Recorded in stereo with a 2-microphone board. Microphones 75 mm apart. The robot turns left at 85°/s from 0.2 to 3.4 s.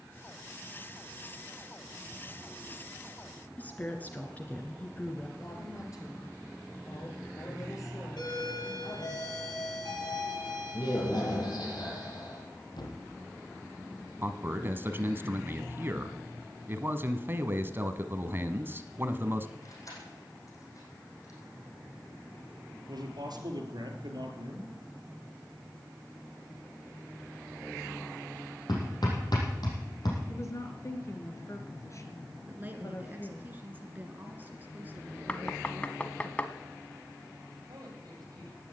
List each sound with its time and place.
3.6 s a woman speaking: 20° left (ahead or behind), 2 m
5.4 s a woman speaking: 45° left (ahead or behind), 4.5 m
8.2 s a doorbell: 70° left (ahead or behind), 7 m
12.8 s a thud: 75° left (ahead or behind), 3 m
14.2 s a man speaking: 30° right (ahead or behind), 1.2 m
19.6 s keys jangling: 50° left (ahead or behind), 6 m
22.9 s a man speaking: 65° right (ahead or behind), 3.5 m
28.7 s hammering: 70° left (ahead or behind), 6.5 m
30.3 s a woman speaking: 45° left (ahead or behind), 2.5 m
32.5 s a woman speaking: 25° right (ahead or behind), 2.5 m
35.3 s knocking: 20° left (ahead or behind), 1.0 m
37.6 s a woman speaking: 55° right (ahead or behind), 8.5 m